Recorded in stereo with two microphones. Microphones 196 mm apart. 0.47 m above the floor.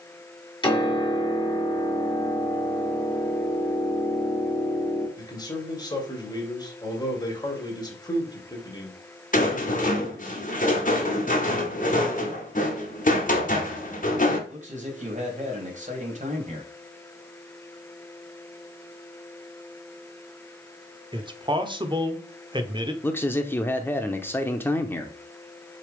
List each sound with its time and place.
0.6 s a piano: 25° left (ahead or behind), 3 m
5.2 s a man speaking: 20° left (ahead or behind), 2.5 m
9.3 s a rattle: 45° left (ahead or behind), 1.7 m
14.5 s a man speaking: 40° right (ahead or behind), 2.5 m
21.1 s a man speaking: 25° right (ahead or behind), 1.0 m
23.0 s a man speaking: 10° left (ahead or behind), 0.7 m